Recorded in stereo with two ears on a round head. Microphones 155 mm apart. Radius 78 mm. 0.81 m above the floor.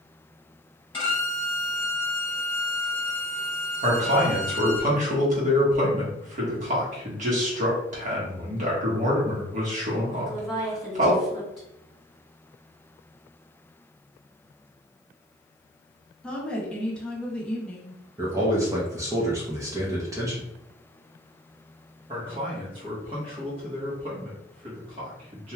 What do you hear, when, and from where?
0.9 s a violin: 30° left (ahead or behind), 1.2 m
3.8 s a man speaking: 45° right (ahead or behind), 1.1 m
10.1 s a woman speaking: 5° left (ahead or behind), 1.9 m
16.2 s a woman speaking: 5° left (ahead or behind), 0.6 m
18.2 s a man speaking: 20° right (ahead or behind), 0.6 m
22.1 s a man speaking: 35° right (ahead or behind), 1.0 m